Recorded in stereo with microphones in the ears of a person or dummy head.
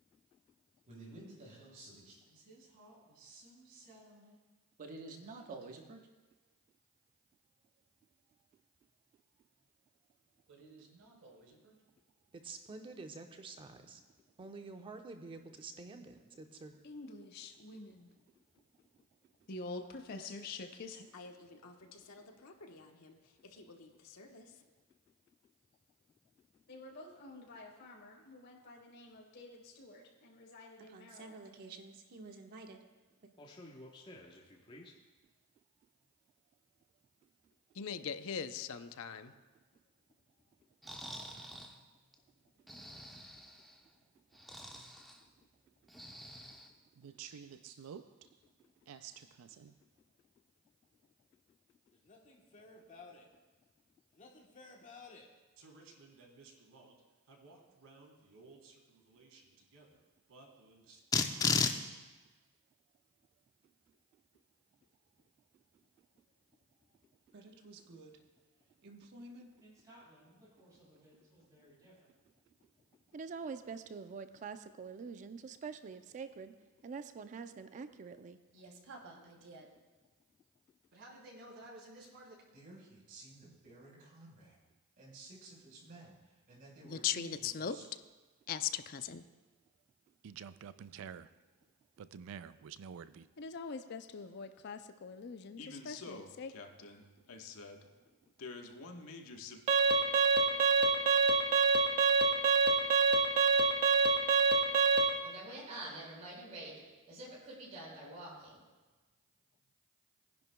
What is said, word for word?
When they went to the house of the king, his heart was so sad. But it is not always a virgin. But it is not always a virgin. It's splendid as exercise, only you'll hardly be able to stand it. It's a English women. The old professor shook his head. I have even offered to settle the property on him if he will leave the service. They were both owned by a farmer who went by the name of David Stewart and resided in Maryland. Upon several occasions, he was invited. With I'll show you upstairs, if you please. He may get his sometime. The tree that smoked? Asked her cousin. There's nothing fair about it. Nothing fair about it. Sir Richmond and Mister Malt had walked round the old circumvallation together, but was... Credit was good. Employment... In Scotland, the course of events was very different. It is always best to avoid classical illusions, especially if sacred, unless one has them accurately. Yes, Papa, I did. But how did they know that I was in this part of the... There he had seen the Baron Conrad and six of his men, and that they were... The tree that smoked? Asked her cousin. He jumped up in terror, but the mayor was nowhere to be. It is always best to avoid classical illusions, Even especially so, if sacred. Captain, I said, there is one major... Sim- As if it could be done by walking.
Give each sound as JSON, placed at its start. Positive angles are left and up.
{"t": 0.9, "sound": "a man speaking", "side_deg": -40, "distance_m": 6.5}
{"t": 2.2, "sound": "a woman speaking", "side_deg": -50, "distance_m": 5.0}
{"t": 4.8, "sound": "a man speaking", "side_deg": -45, "distance_m": 1.3}
{"t": 10.5, "sound": "a man speaking", "side_deg": -80, "distance_m": 4.0}
{"t": 12.3, "sound": "a woman speaking", "side_deg": -25, "distance_m": 1.0}
{"t": 16.8, "sound": "a woman speaking", "side_deg": 55, "distance_m": 1.1}
{"t": 19.5, "sound": "a woman speaking", "side_deg": 50, "distance_m": 0.8}
{"t": 21.1, "sound": "a woman speaking", "side_deg": 75, "distance_m": 1.3}
{"t": 26.7, "sound": "a woman speaking", "side_deg": 60, "distance_m": 4.0}
{"t": 30.8, "sound": "a woman speaking", "side_deg": -50, "distance_m": 1.4}
{"t": 33.4, "sound": "a man speaking", "side_deg": 25, "distance_m": 1.1}
{"t": 37.8, "sound": "a man speaking", "side_deg": 70, "distance_m": 0.7}
{"t": 40.8, "sound": "snoring", "side_deg": 0, "distance_m": 0.9}
{"t": 47.0, "sound": "a woman speaking", "side_deg": -75, "distance_m": 0.5}
{"t": 51.9, "sound": "a man speaking", "side_deg": 40, "distance_m": 1.3}
{"t": 55.6, "sound": "a man speaking", "side_deg": -75, "distance_m": 3.5}
{"t": 61.1, "sound": "a drill", "side_deg": 20, "distance_m": 0.6}
{"t": 67.3, "sound": "a woman speaking", "side_deg": -60, "distance_m": 1.3}
{"t": 69.6, "sound": "a man speaking", "side_deg": -20, "distance_m": 6.5}
{"t": 73.1, "sound": "a woman speaking", "side_deg": -40, "distance_m": 0.6}
{"t": 78.5, "sound": "a woman speaking", "side_deg": -75, "distance_m": 3.0}
{"t": 80.9, "sound": "a man speaking", "side_deg": -60, "distance_m": 3.5}
{"t": 82.5, "sound": "a man speaking", "side_deg": -50, "distance_m": 5.0}
{"t": 86.8, "sound": "a woman speaking", "side_deg": 40, "distance_m": 0.5}
{"t": 90.2, "sound": "a man speaking", "side_deg": -70, "distance_m": 0.5}
{"t": 93.4, "sound": "a woman speaking", "side_deg": 50, "distance_m": 0.5}
{"t": 95.6, "sound": "a man speaking", "side_deg": 80, "distance_m": 1.4}
{"t": 99.7, "sound": "an alarm", "side_deg": -35, "distance_m": 1.3}
{"t": 105.2, "sound": "a woman speaking", "side_deg": -40, "distance_m": 6.0}